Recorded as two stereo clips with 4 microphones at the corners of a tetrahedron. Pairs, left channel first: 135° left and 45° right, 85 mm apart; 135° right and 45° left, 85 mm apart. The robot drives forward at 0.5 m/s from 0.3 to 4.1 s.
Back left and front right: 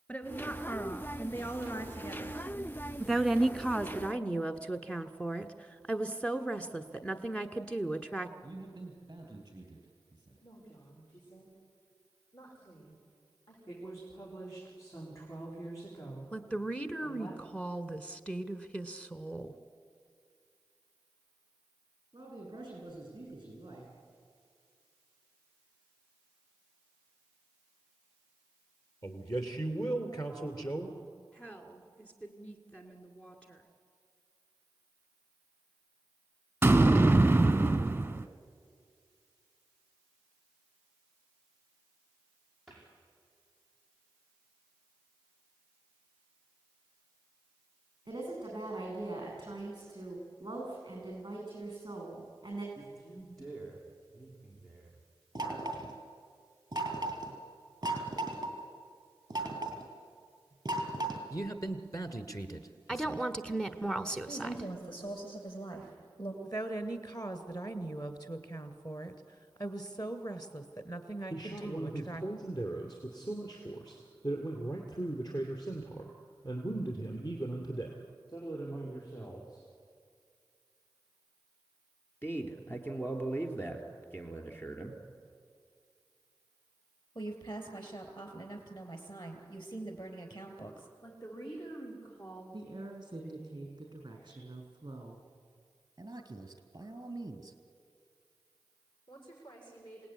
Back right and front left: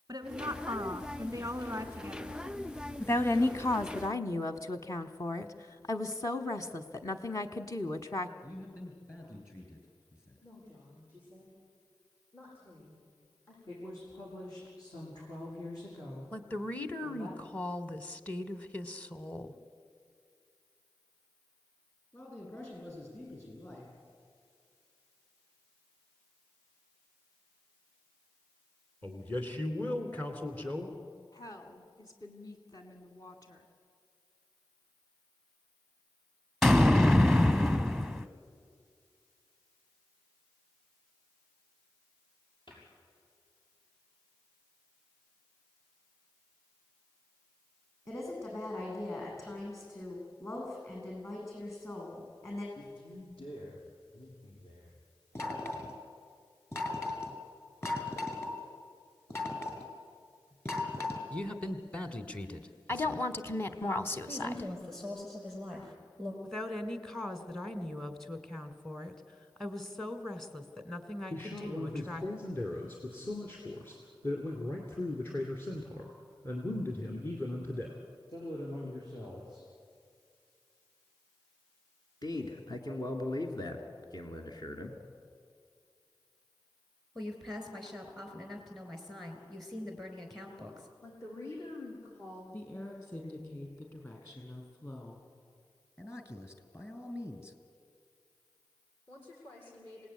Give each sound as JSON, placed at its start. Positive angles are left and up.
{"t": 0.1, "sound": "a woman speaking", "azimuth_deg": 65, "distance_m": 2.0}
{"t": 3.0, "sound": "a woman speaking", "azimuth_deg": -130, "distance_m": 1.0}
{"t": 8.4, "sound": "a man speaking", "azimuth_deg": -85, "distance_m": 4.0}
{"t": 10.4, "sound": "a woman speaking", "azimuth_deg": 160, "distance_m": 8.5}
{"t": 13.7, "sound": "a woman speaking", "azimuth_deg": -175, "distance_m": 8.0}
{"t": 16.3, "sound": "a woman speaking", "azimuth_deg": 180, "distance_m": 1.1}
{"t": 22.1, "sound": "a man speaking", "azimuth_deg": -80, "distance_m": 9.5}
{"t": 29.0, "sound": "a man speaking", "azimuth_deg": 160, "distance_m": 3.0}
{"t": 31.3, "sound": "a woman speaking", "azimuth_deg": -160, "distance_m": 2.5}
{"t": 36.6, "sound": "an explosion", "azimuth_deg": -55, "distance_m": 1.1}
{"t": 42.7, "sound": "a cupboard door", "azimuth_deg": -135, "distance_m": 6.5}
{"t": 48.1, "sound": "a woman speaking", "azimuth_deg": -80, "distance_m": 10.0}
{"t": 52.8, "sound": "a man speaking", "azimuth_deg": -140, "distance_m": 6.5}
{"t": 55.4, "sound": "knocking", "azimuth_deg": -80, "distance_m": 3.0}
{"t": 61.3, "sound": "a man speaking", "azimuth_deg": 155, "distance_m": 1.5}
{"t": 62.9, "sound": "a woman speaking", "azimuth_deg": -155, "distance_m": 1.1}
{"t": 64.3, "sound": "a woman speaking", "azimuth_deg": 140, "distance_m": 6.5}
{"t": 66.4, "sound": "a woman speaking", "azimuth_deg": 140, "distance_m": 1.9}
{"t": 71.3, "sound": "a man speaking", "azimuth_deg": 160, "distance_m": 2.5}
{"t": 78.3, "sound": "a man speaking", "azimuth_deg": 175, "distance_m": 5.0}
{"t": 82.2, "sound": "a man speaking", "azimuth_deg": -165, "distance_m": 3.0}
{"t": 87.2, "sound": "a woman speaking", "azimuth_deg": 135, "distance_m": 4.0}
{"t": 91.0, "sound": "a woman speaking", "azimuth_deg": 170, "distance_m": 9.0}
{"t": 92.5, "sound": "a woman speaking", "azimuth_deg": -75, "distance_m": 5.5}
{"t": 96.0, "sound": "a man speaking", "azimuth_deg": -80, "distance_m": 2.5}
{"t": 99.1, "sound": "a woman speaking", "azimuth_deg": 155, "distance_m": 8.0}